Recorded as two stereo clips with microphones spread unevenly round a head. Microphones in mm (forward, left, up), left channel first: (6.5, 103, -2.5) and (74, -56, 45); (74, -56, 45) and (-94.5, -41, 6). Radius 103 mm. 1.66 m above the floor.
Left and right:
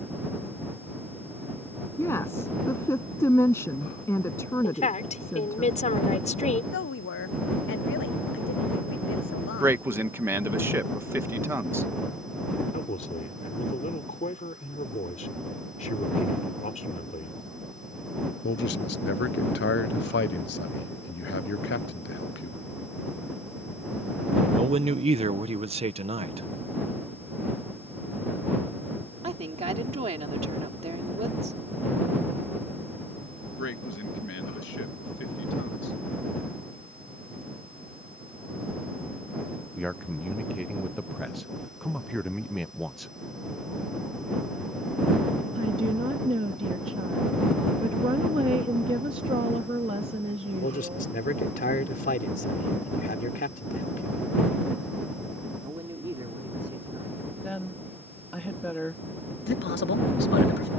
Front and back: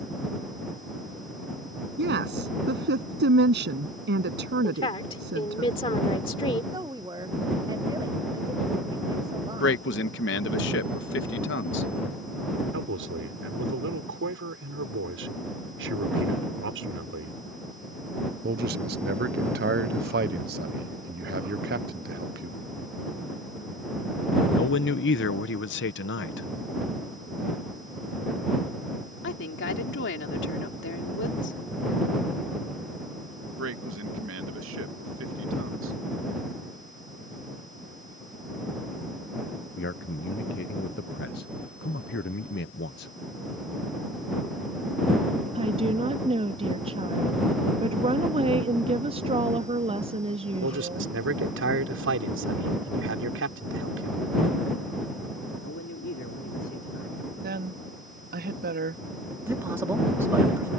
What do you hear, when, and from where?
2.0 s a woman speaking: 165° right
4.6 s a woman speaking: 60° left
6.7 s a woman speaking: 95° left
9.6 s a man speaking: 5° left
12.7 s a man speaking: 175° left
18.4 s a man speaking: 140° left
24.5 s a man speaking: 10° right
29.2 s a woman speaking: 15° right
33.6 s a man speaking: 155° left
39.8 s a man speaking: 15° left
45.5 s a woman speaking: 125° right
50.6 s a man speaking: 170° left
55.6 s a man speaking: straight ahead
57.4 s a woman speaking: 155° right
59.5 s a man speaking: 95° left